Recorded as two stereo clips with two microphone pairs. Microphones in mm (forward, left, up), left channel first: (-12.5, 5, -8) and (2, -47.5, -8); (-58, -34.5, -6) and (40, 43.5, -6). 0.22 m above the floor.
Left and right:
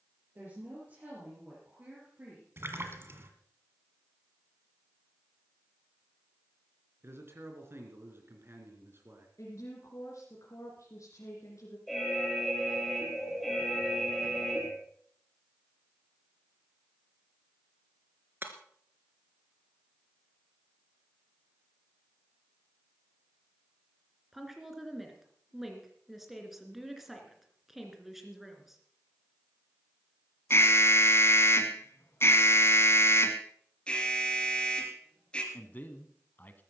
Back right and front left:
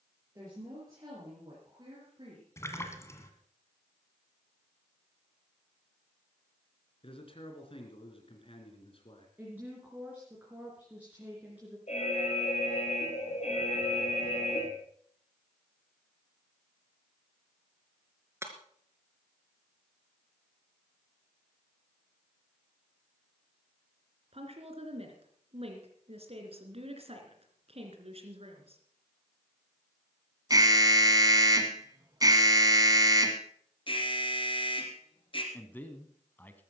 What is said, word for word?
There's no telling what queer freaks. It is a terrible thing to lose a companion in this way. In due course, the corpse was taken to the... Punctual to the minute, Link, in a state of subdued excitement, came to Lucian's rooms. And then, Ike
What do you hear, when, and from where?
0.3 s a woman speaking: 25° right, 5 m; by 2.5 s 10° right, 4.5 m
2.6 s a splash: 85° right, 1.7 m
7.0 s a man speaking: 110° right, 3 m
9.4 s a woman speaking: 115° left, 3 m
11.9 s an alarm: 165° right, 5.5 m
18.4 s breaking glass: 30° right, 1.7 m
24.3 s a woman speaking: 10° left, 3 m
30.5 s an alarm: 90° left, 1.3 m
33.9 s an alarm: 175° left, 2.5 m
35.5 s a man speaking: 150° left, 1.5 m